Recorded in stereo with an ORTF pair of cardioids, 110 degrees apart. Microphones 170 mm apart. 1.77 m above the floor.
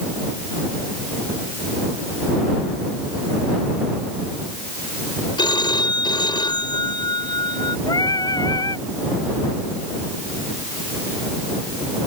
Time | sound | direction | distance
5.4 | a phone ringing | 25° left | ?
7.9 | singing | 25° left | ?